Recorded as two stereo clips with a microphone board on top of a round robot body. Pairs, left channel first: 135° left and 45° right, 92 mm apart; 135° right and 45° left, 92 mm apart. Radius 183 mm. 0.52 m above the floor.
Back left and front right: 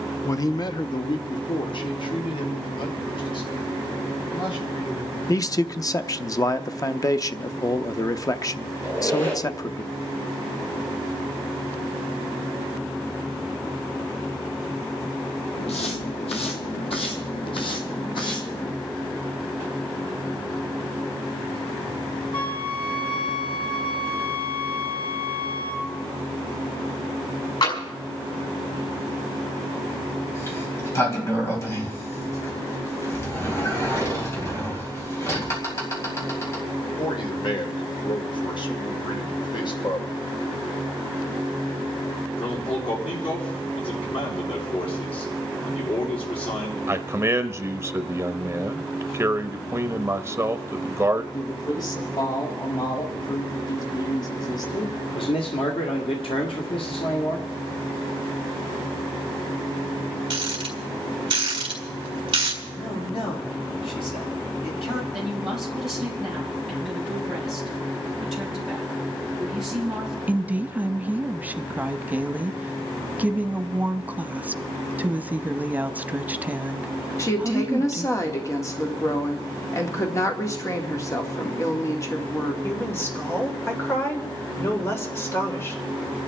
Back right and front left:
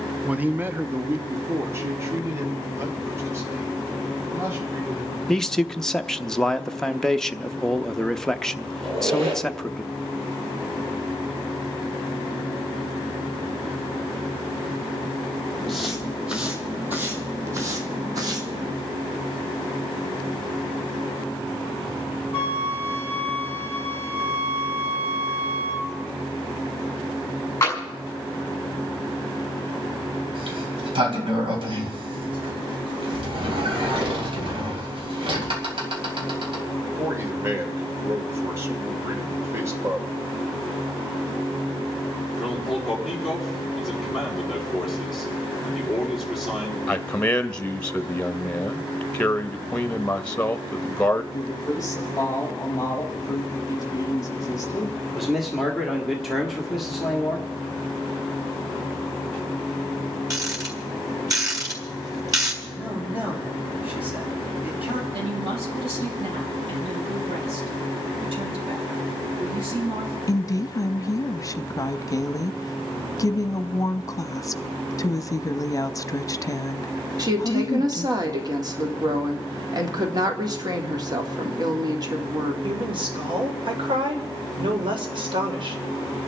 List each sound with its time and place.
0.2 s a man speaking: 115° left, 0.7 m; by 5.2 s 105° left, 4.5 m
5.3 s a man speaking: 145° left, 0.8 m
8.8 s a squeak: 70° left, 5 m
15.5 s footsteps: 140° left, 1.8 m; by 18.7 s 90° left, 2.5 m
22.3 s a flute: 165° left, 1.7 m
27.6 s tapping: 160° left, 5.5 m
30.4 s a sliding door: 75° left, 3 m
37.0 s a man speaking: 105° left, 2.5 m
42.4 s a man speaking: 130° left, 7.5 m
46.9 s a man speaking: 75° right, 0.9 m
51.3 s a woman speaking: 170° left, 5 m
55.1 s a man speaking: 135° left, 1.8 m
60.3 s a rattle: 5° right, 3.5 m
62.8 s a man speaking: 115° left, 5.5 m
65.1 s a woman speaking: 40° left, 5 m
70.3 s a woman speaking: 110° right, 0.9 m
77.2 s a woman speaking: 85° left, 2.0 m
82.6 s a woman speaking: 70° left, 2.5 m